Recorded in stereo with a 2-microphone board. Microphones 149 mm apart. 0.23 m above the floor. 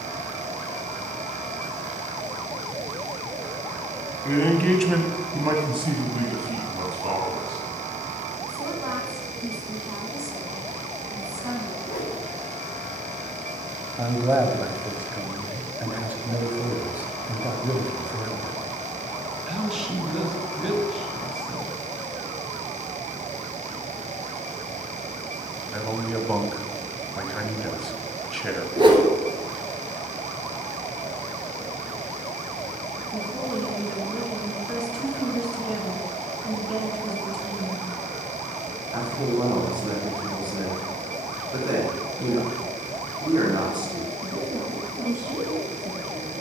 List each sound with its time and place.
4.2 s a man speaking: 20° left (ahead or behind), 1.5 m; by 7.6 s 65° right (ahead or behind), 2.5 m
8.5 s a woman speaking: 25° right (ahead or behind), 2 m
11.9 s a whoosh: 85° left, 1.8 m
14.0 s a man speaking: 10° right (ahead or behind), 0.9 m
19.5 s a woman speaking: 5° right (ahead or behind), 1.9 m
25.7 s a man speaking: centre (ahead or behind), 1.0 m
28.8 s a whoosh: 35° right (ahead or behind), 1.4 m
33.1 s a woman speaking: 5° left (ahead or behind), 2.5 m
38.9 s a man speaking: 30° right (ahead or behind), 2.5 m
44.2 s a woman speaking: 65° right (ahead or behind), 4 m